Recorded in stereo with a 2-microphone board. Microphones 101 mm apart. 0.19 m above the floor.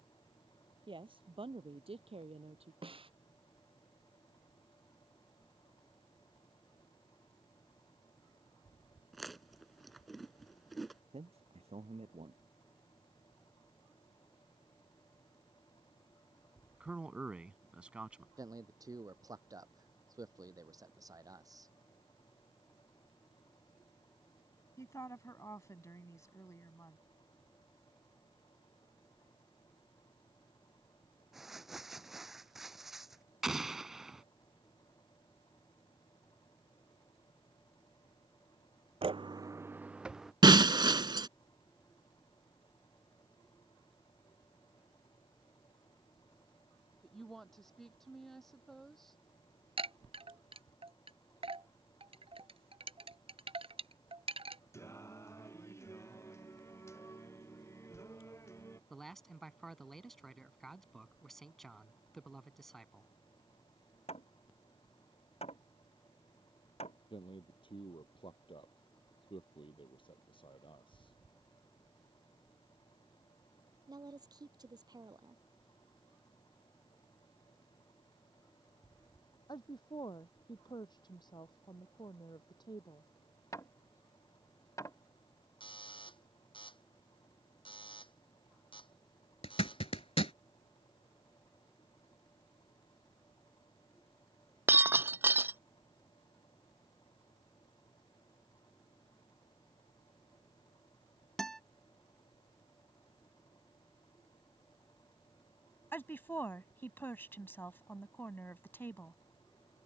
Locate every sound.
0.9 s a woman speaking: 50° right (ahead or behind); by 2.7 s 75° right (ahead or behind)
2.8 s a snare drum: 60° right (ahead or behind)
9.1 s chewing: centre (ahead or behind)
11.1 s a man speaking: 80° right
16.8 s a man speaking: 10° right (ahead or behind)
18.4 s a man speaking: 35° right (ahead or behind)
24.8 s a woman speaking: 30° left (ahead or behind)
31.3 s crumpling: centre (ahead or behind)
33.4 s an explosion: 5° right (ahead or behind)
39.0 s footsteps: 70° right (ahead or behind); by 40.3 s 5° right (ahead or behind)
40.4 s breaking glass: 45° right (ahead or behind)
47.0 s a woman speaking: centre (ahead or behind)
49.8 s a chime: 65° right (ahead or behind)
54.7 s singing: 30° left (ahead or behind)
58.9 s a man speaking: centre (ahead or behind)
64.1 s hammering: 85° left
67.1 s a man speaking: 55° left (ahead or behind)
73.9 s a woman speaking: 40° right (ahead or behind)
79.5 s a woman speaking: 45° left (ahead or behind)
83.5 s hammering: 30° left (ahead or behind)
85.6 s a doorbell: 55° left (ahead or behind)
89.4 s a zipper: 80° left
94.7 s breaking glass: 20° right (ahead or behind)
101.4 s a guitar: 5° left (ahead or behind)
105.9 s a woman speaking: 20° left (ahead or behind)